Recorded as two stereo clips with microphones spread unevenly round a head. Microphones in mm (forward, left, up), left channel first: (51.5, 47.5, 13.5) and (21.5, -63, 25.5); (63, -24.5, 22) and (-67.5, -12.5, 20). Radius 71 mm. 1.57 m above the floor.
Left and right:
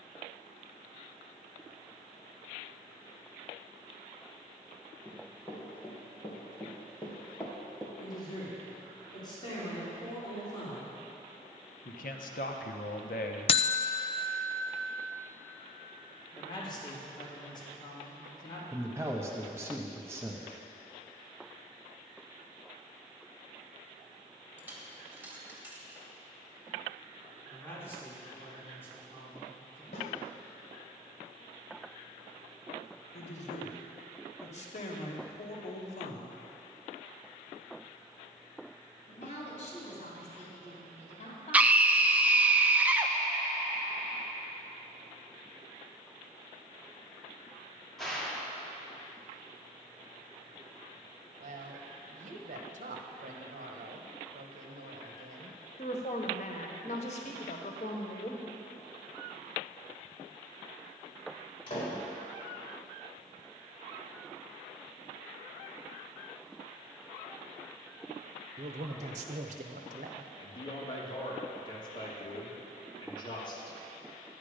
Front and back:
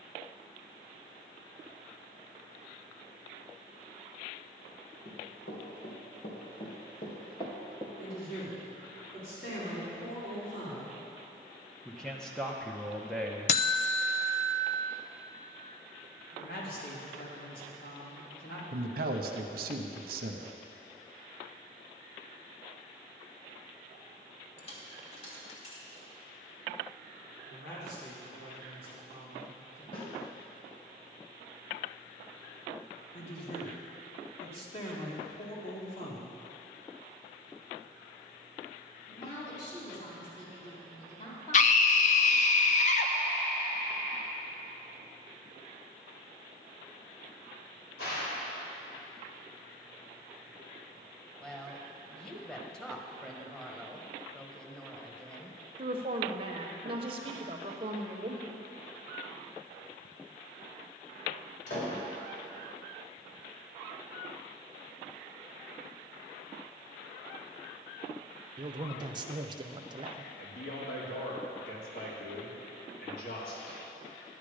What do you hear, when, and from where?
5.0 s running footsteps: 5° right, 4.5 m; by 7.9 s 25° right, 1.6 m
8.0 s a man speaking: 20° left, 4.5 m
11.8 s a man speaking: 80° left, 1.0 m
13.5 s a buzzer: 40° left, 0.8 m
16.3 s a man speaking: 20° left, 3 m
18.7 s a man speaking: straight behind, 1.0 m
24.6 s a dropped coin: 40° right, 2 m
27.5 s a man speaking: 5° left, 3.5 m
29.9 s a snare drum: 50° left, 2.5 m
33.1 s a man speaking: 50° left, 1.9 m
39.1 s a woman speaking: 45° left, 3.5 m
41.5 s a scream: 30° right, 0.9 m
48.0 s a gunshot: 15° right, 3 m
51.4 s a woman speaking: 90° right, 1.4 m
55.8 s a woman speaking: 120° left, 1.1 m
61.7 s a door slam: 30° left, 4 m
68.6 s a man speaking: 130° right, 0.8 m
70.4 s a man speaking: 25° left, 2.5 m